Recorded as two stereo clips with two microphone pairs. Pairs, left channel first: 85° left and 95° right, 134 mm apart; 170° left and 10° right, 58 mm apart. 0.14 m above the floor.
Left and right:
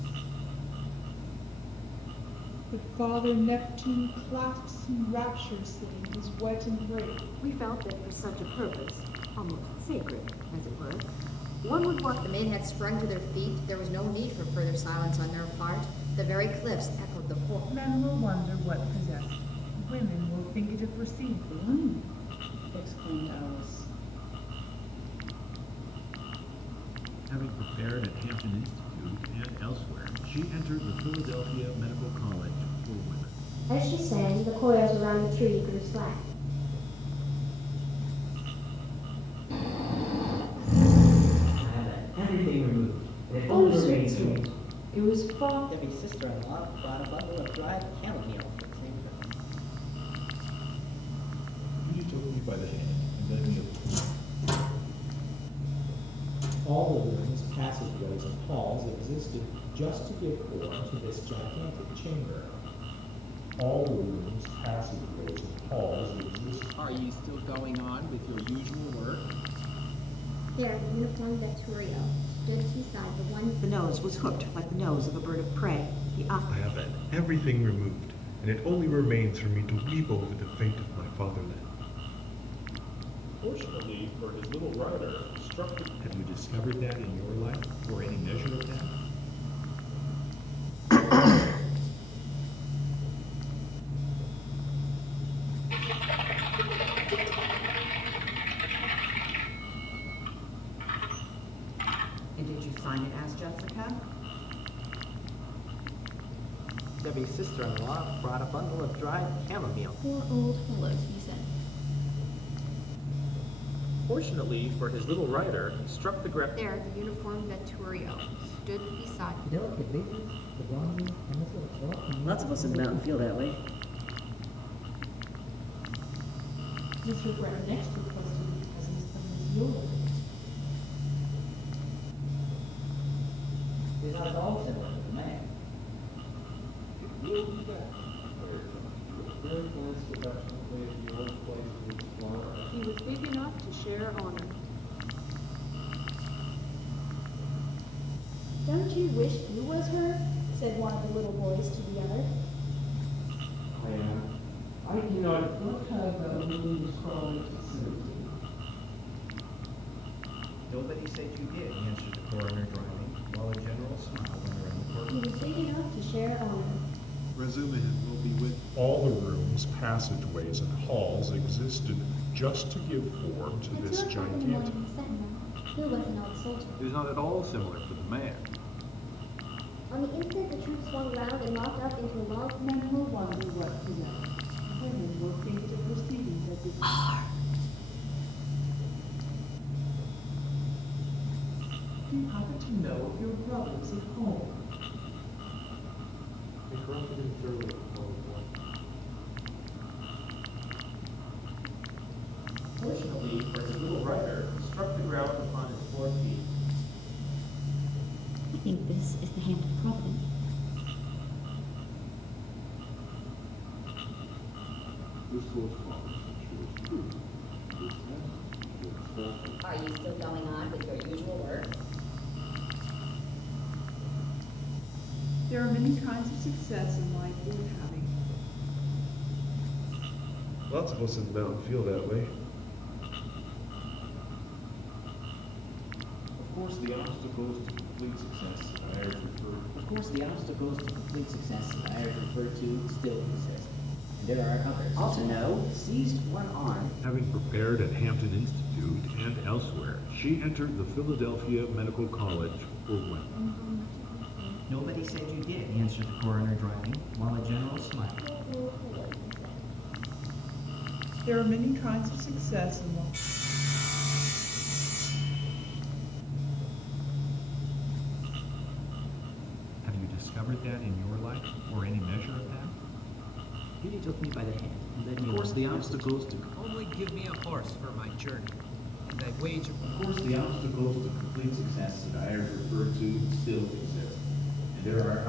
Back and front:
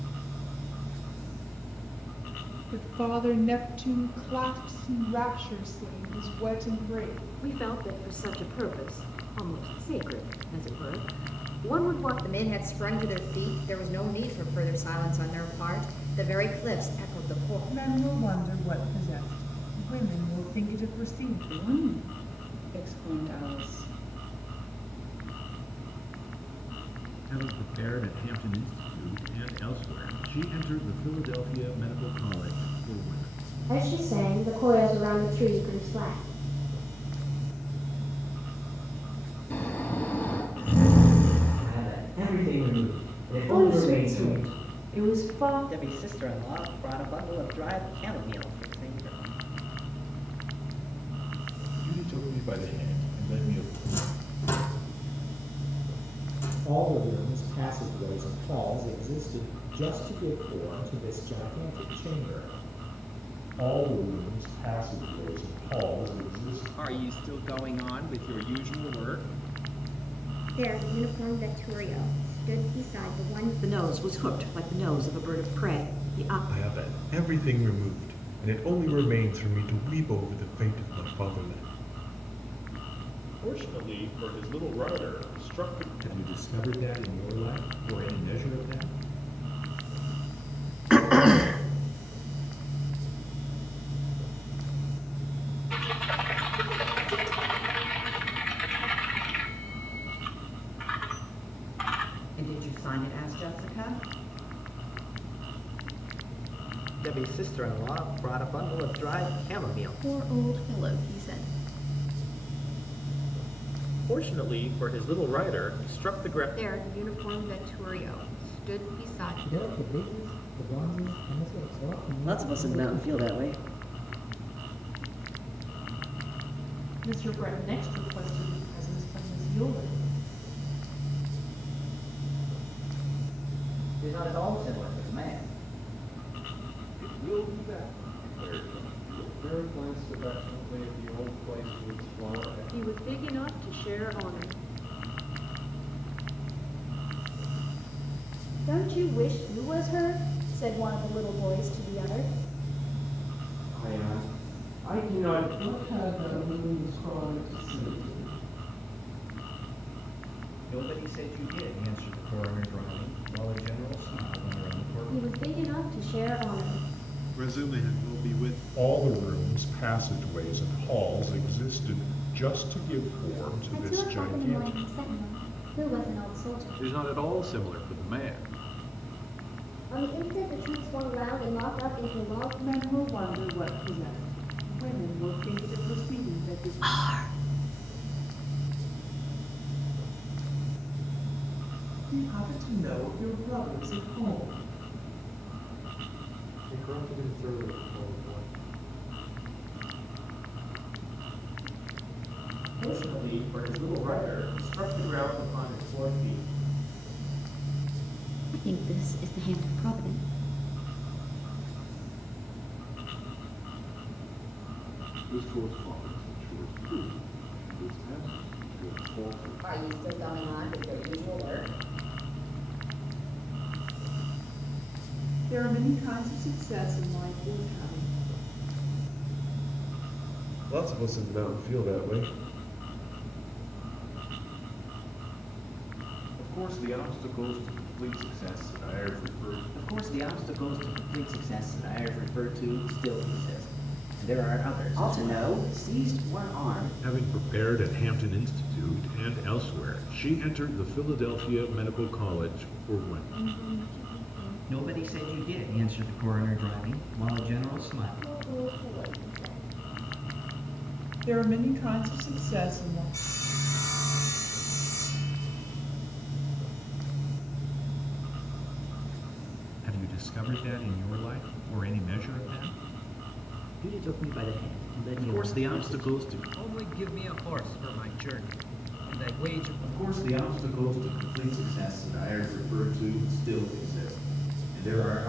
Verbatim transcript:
But Father Neptune clasps rapturously his wedded ring. We felt that for such a purpose, almost sacred, as it were, one would watch. The men had sprung to their feet. There was no need for further silence on their part. The very cliffs echoed the chorus. Men will wonder what possessed. Women will think it a procedure. Mm, exclaimed Alice. Having prepared at Hampton Institute and elsewhere, she entered the Philadelphia Medical College for Women. As she sang, the coils around the tree grew slack. Everything removed. If only sweet sweet. It was far. Debbie's sister-in-law brought a bundle of dried chamomile to clean her. Judy took me by the hand and led me over. All the rooms, passageways, and halls existed just to give form to this gigantic chamber. All the rooms, passageways, and halls existed. Are you still going on with your usual work? There, the uniformed Vetturio stood beside the one. The nose was hooked like the nose of a bird of prey. The eye. I have had everything removed, and it only remains for me to weep over the fate of my fatherland. Fortunately for his little rider, struck the... Have you discovered that in your life, or any measure of that? And did you sign it? Asked Jessica. Debbie's sister-in-law brought a bundle of dried chamomile. Poor old fellow, he said. Fortunately for his little rider, struck the ground. There, the uniformed Vetturio stood beside. The delicate vases, the bronzes, and the silks are all. Lots of us in the mountain feel that way. Mister Brett next requested the presence of Miss Yolen. She's not at all similar to the man. It will be that, declared John Hewitt. Mary glanced affectionately at the old place with its flower. He was big enough to share honor. Don't you wish you was her? Said one of the little boys to the other. I am. Uh, I do not. What had that woman's cry to say to me? Nobody said you did, answered the coroner dryly, while a general smile went around the courtroom. He was big enough to share honor. Rezuluhan will be with. All the rooms, passageways, and halls existed just to give form to At this gigantic. Sentinel, who was an old soldier. He's not at all similar to the man. On the instant, the troop swung round and mopped up into a long. Men will wonder what possessed. Women will think it a proceeding that did. Do you happen to know if your brother is at home? They corrupted him thoroughly, poor boy. Fortunately for his little rider, struck the ground upon his four feet. I think this is the hand of Providence. This correspondence ensures proof and gives answers to its falsehood. Are you still going on with your usual work? There are many kinds of success in life worth having. Lots of us in the mountain feel that way. Of course, the obstacles to complete success that I have referred. Of course, the obstacles to complete success that I have referred to still exist, and there are others. Also, no, seized one arm. Having prepared at Hampton Institute and elsewhere, she entered the Philadelphia Medical College for Women. And how much have we sinned? Nobody said you did, answered the coroner dryly, while a general smile. Poor old fellow, he said. There are many kinds of success in life. Have you discovered that in your life, or any measure of that? Judy took me by the hand and led me. Of course, the obstacles to only give me a horse for my journey, and I wager. Of course, the obstacles to complete success that I have referred to still exist, and there are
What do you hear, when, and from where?
2.7 s a woman speaking: 50° left, 2.5 m
7.4 s a woman speaking: 140° left, 1.2 m
12.2 s a woman speaking: 140° left, 2 m
17.7 s a woman speaking: 155° left, 1.9 m
21.5 s a woman speaking: 30° left, 3 m
27.3 s a man speaking: 170° right, 1.4 m
33.7 s a woman speaking: 30° right, 8 m
39.5 s snoring: 105° left, 2.5 m
41.6 s a man speaking: straight ahead, 8 m
43.4 s a woman speaking: 30° left, 8 m
45.7 s a man speaking: 45° left, 2.5 m
51.9 s a man speaking: 45° left, 3.5 m
53.7 s a cupboard door: 120° left, 2.5 m
56.6 s a man speaking: 35° right, 3 m
63.6 s a man speaking: 30° right, 2.5 m
66.8 s a woman speaking: 100° left, 1.3 m
70.6 s a woman speaking: 40° right, 2.5 m
73.6 s a man speaking: 15° left, 1.4 m
76.5 s a man speaking: 15° right, 2 m
83.4 s a man speaking: 55° left, 3.5 m
86.0 s a man speaking: 150° left, 4 m
90.9 s throat clearing: 50° left, 1.1 m
95.7 s typing on a keyboard: 80° left, 1.4 m
102.4 s a woman speaking: 150° left, 1.8 m
107.0 s a man speaking: 130° left, 1.5 m
110.0 s a woman speaking: 65° left, 1.4 m
114.1 s a man speaking: 140° left, 1.2 m
116.6 s a woman speaking: 170° left, 1.1 m
119.5 s a man speaking: 155° left, 4 m
122.2 s a man speaking: 20° left, 1.8 m
127.0 s a woman speaking: 85° left, 6.5 m
134.0 s a man speaking: 40° left, 8 m
137.0 s a man speaking: 65° left, 8 m
139.4 s a man speaking: 60° left, 6.5 m
142.7 s a woman speaking: 135° left, 1.7 m
148.7 s a woman speaking: 105° left, 4.5 m
153.7 s a man speaking: 40° left, 5.5 m
155.6 s a woman speaking: 20° right, 6.5 m
160.7 s a man speaking: 155° left, 1.6 m
165.1 s a woman speaking: 55° left, 6 m
167.4 s a man speaking: 75° left, 1.5 m
168.8 s a man speaking: 160° left, 1.6 m
173.7 s a woman speaking: 25° left, 5.5 m
176.8 s a man speaking: 40° left, 1.1 m
179.9 s a woman speaking: 130° left, 3.5 m
182.6 s a woman speaking: 100° left, 7 m
186.8 s whispering: 70° left, 1.5 m
192.1 s a woman speaking: 25° right, 7 m
196.7 s a man speaking: 5° left, 6 m
202.8 s a man speaking: 20° right, 7.5 m
208.5 s a woman speaking: 85° left, 2 m
215.3 s a man speaking: 60° left, 9.5 m
219.6 s a woman speaking: 10° right, 6 m
225.5 s a woman speaking: straight ahead, 2.5 m
230.7 s a man speaking: 15° right, 2 m
236.4 s a man speaking: 90° left, 6 m
239.8 s a man speaking: 90° left, 6.5 m
245.0 s a man speaking: 15° left, 5 m
247.0 s a man speaking: 130° left, 1.1 m
253.3 s a woman speaking: 160° right, 1.3 m
254.7 s a man speaking: 40° right, 1.8 m
258.2 s a woman speaking: 70° left, 6.5 m
261.3 s a woman speaking: 25° right, 2 m
263.1 s sawing: 155° left, 3 m
269.8 s a man speaking: 145° right, 1.1 m
273.8 s a man speaking: straight ahead, 1.2 m
275.2 s a man speaking: 100° left, 1.9 m
276.6 s a man speaking: straight behind, 1.1 m
279.8 s a man speaking: 5° left, 7.5 m